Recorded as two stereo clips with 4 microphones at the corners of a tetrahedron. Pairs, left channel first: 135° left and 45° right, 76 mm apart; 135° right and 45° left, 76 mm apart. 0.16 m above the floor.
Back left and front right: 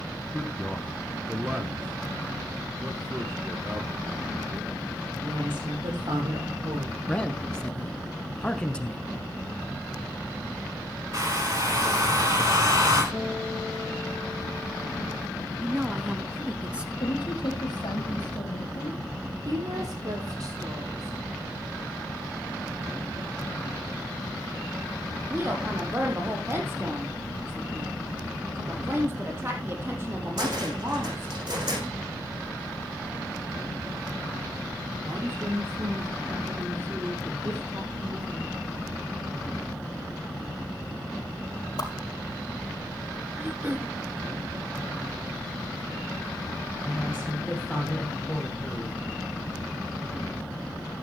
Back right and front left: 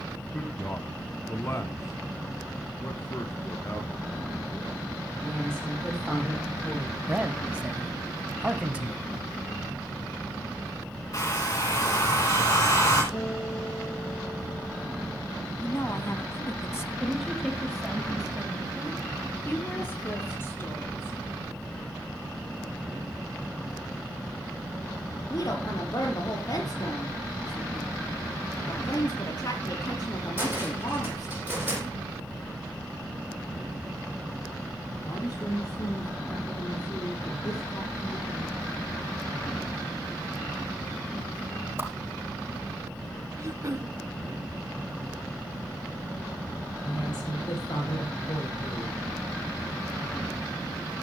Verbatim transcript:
Good God. The land. What source do you have? Landscaper founder Paul Bread said, hearken to me. You know I have a pretty good son. Didn't you take your son instead of him? Humorous ghost stories. We don't want to burn the whole fence down. Our flames could attract the attention of the monthly farmers. Why do so many things happen in the series of this talk to you? And I see the father of poetry.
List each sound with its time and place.
0.3 s a man speaking: 165° right, 1.0 m; by 4.8 s 95° right, 3 m
5.2 s a woman speaking: 55° right, 7 m
7.1 s a man speaking: 85° left, 1.2 m
11.1 s a hair dryer: 90° right, 5.5 m
13.1 s a guitar: 130° right, 6.5 m
15.6 s a woman speaking: 110° right, 1.2 m
17.0 s a woman speaking: 135° left, 4.5 m
19.4 s a woman speaking: 75° right, 5.5 m
25.3 s a woman speaking: 100° right, 4.5 m
30.4 s a cupboard door: 20° right, 8 m
35.0 s a man speaking: 100° right, 5.5 m
41.8 s a whoosh: 105° left, 3 m
43.4 s throat clearing: 10° left, 0.9 m
46.8 s a woman speaking: 150° right, 6 m